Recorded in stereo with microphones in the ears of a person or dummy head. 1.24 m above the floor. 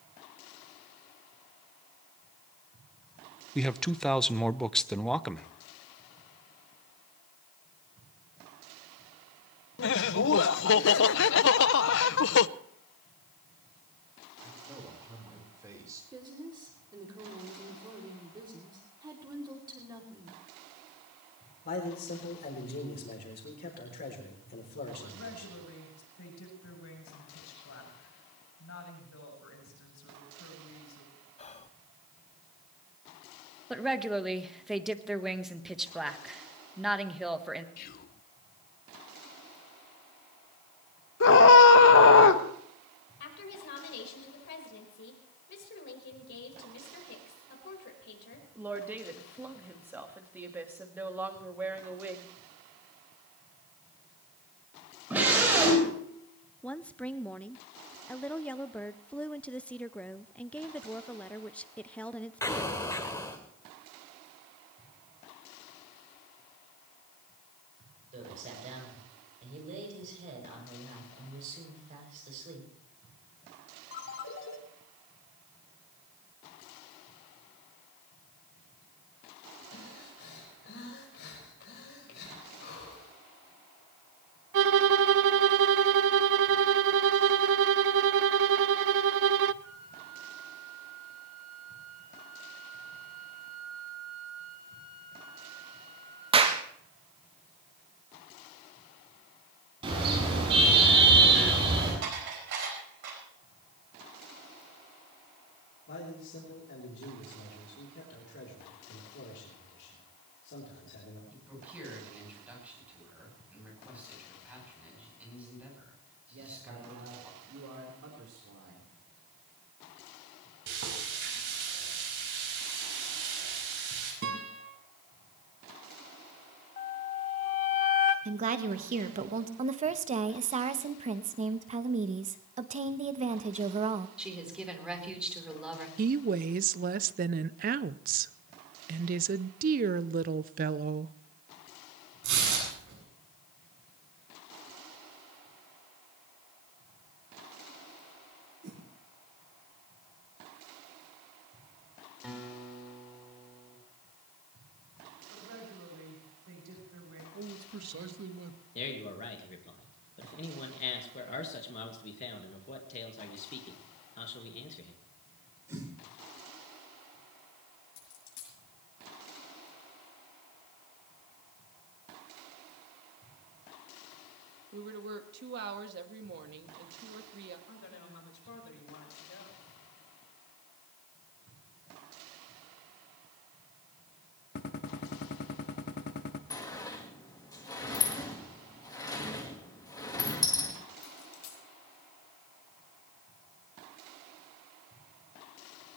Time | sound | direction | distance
3.5 | a man speaking | centre (ahead or behind) | 0.5 m
9.8 | laughter | 60° left (ahead or behind) | 0.6 m
14.4 | a man speaking | 20° right (ahead or behind) | 4.5 m
16.1 | a woman speaking | 20° right (ahead or behind) | 3 m
21.6 | a man speaking | 50° left (ahead or behind) | 3.5 m
25.0 | a woman speaking | 90° left | 7 m
31.4 | whispering | 35° left (ahead or behind) | 1.0 m
33.7 | a woman speaking | 5° right (ahead or behind) | 1.3 m
37.8 | whispering | 45° left (ahead or behind) | 0.6 m
41.2 | a scream | 65° left (ahead or behind) | 1.4 m
43.2 | a woman speaking | 55° left (ahead or behind) | 4.5 m
48.5 | a woman speaking | 10° right (ahead or behind) | 1.9 m
55.1 | a scream | 10° right (ahead or behind) | 6 m
56.6 | a woman speaking | 5° left (ahead or behind) | 0.6 m
62.4 | an explosion | 15° left (ahead or behind) | 1.9 m
68.1 | a man speaking | 45° right (ahead or behind) | 7 m
73.9 | a ringtone | 65° left (ahead or behind) | 2.5 m
79.7 | breathing | 55° left (ahead or behind) | 6 m
84.5 | a violin | 70° right (ahead or behind) | 0.5 m
89.6 | a flute | 85° right | 7 m
96.3 | a clap | 25° right (ahead or behind) | 1.1 m
99.8 | a car horn | 35° right (ahead or behind) | 7.5 m
102.0 | dishes clattering | 60° right (ahead or behind) | 4.5 m
105.9 | a man speaking | 60° left (ahead or behind) | 3.5 m
111.3 | a man speaking | 10° right (ahead or behind) | 9.5 m
116.3 | a man speaking | 80° right | 4.5 m
120.7 | frying | 70° right (ahead or behind) | 5.5 m
124.2 | a guitar | 70° right (ahead or behind) | 3.5 m
126.8 | a flute | 35° left (ahead or behind) | 0.9 m
128.2 | a woman speaking | 40° right (ahead or behind) | 1.5 m
129.6 | a woman speaking | 35° right (ahead or behind) | 1.0 m
134.2 | a woman speaking | 10° right (ahead or behind) | 4 m
136.0 | a woman speaking | 45° right (ahead or behind) | 0.6 m
142.2 | tearing paper | 65° right (ahead or behind) | 7.5 m
148.6 | a whoosh | 50° right (ahead or behind) | 7 m
152.2 | a guitar | 5° right (ahead or behind) | 4.5 m
155.3 | a woman speaking | 75° right (ahead or behind) | 7.5 m
157.3 | a man speaking | 85° right | 1.5 m
158.8 | a man speaking | 35° left (ahead or behind) | 1.8 m
165.7 | a whoosh | 20° right (ahead or behind) | 8 m
168.0 | a dropped coin | 75° left (ahead or behind) | 7.5 m
174.7 | a woman speaking | 60° right (ahead or behind) | 1.7 m
177.7 | a woman speaking | 75° left (ahead or behind) | 5 m
184.6 | a gunshot | 50° left (ahead or behind) | 1.0 m
186.5 | a sliding door | 15° left (ahead or behind) | 1.8 m
191.0 | a dropped coin | 45° left (ahead or behind) | 4.5 m